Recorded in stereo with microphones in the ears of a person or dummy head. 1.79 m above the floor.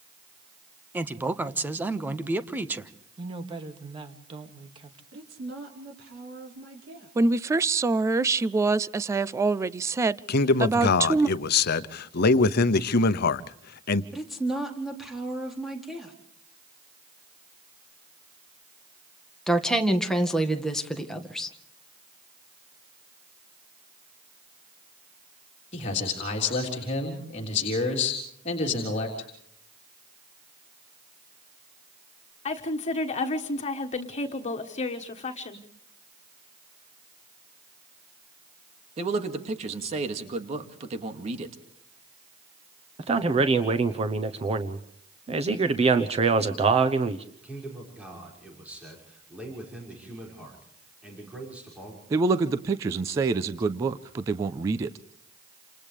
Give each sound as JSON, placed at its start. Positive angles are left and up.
{"t": 0.9, "sound": "a man speaking", "side_deg": -15, "distance_m": 1.4}
{"t": 3.2, "sound": "a woman speaking", "side_deg": -30, "distance_m": 2.0}
{"t": 5.1, "sound": "a woman speaking", "side_deg": -75, "distance_m": 5.0}
{"t": 7.2, "sound": "a woman speaking", "side_deg": -20, "distance_m": 0.6}
{"t": 10.3, "sound": "a man speaking", "side_deg": 60, "distance_m": 0.9}
{"t": 14.1, "sound": "a woman speaking", "side_deg": 0, "distance_m": 4.0}
{"t": 19.5, "sound": "a woman speaking", "side_deg": 0, "distance_m": 1.9}
{"t": 25.7, "sound": "a man speaking", "side_deg": 40, "distance_m": 3.5}
{"t": 32.5, "sound": "a woman speaking", "side_deg": 40, "distance_m": 1.4}
{"t": 39.0, "sound": "a man speaking", "side_deg": -40, "distance_m": 2.0}
{"t": 43.0, "sound": "a man speaking", "side_deg": -30, "distance_m": 1.0}
{"t": 47.4, "sound": "a man speaking", "side_deg": -10, "distance_m": 6.0}
{"t": 52.1, "sound": "a man speaking", "side_deg": -20, "distance_m": 0.7}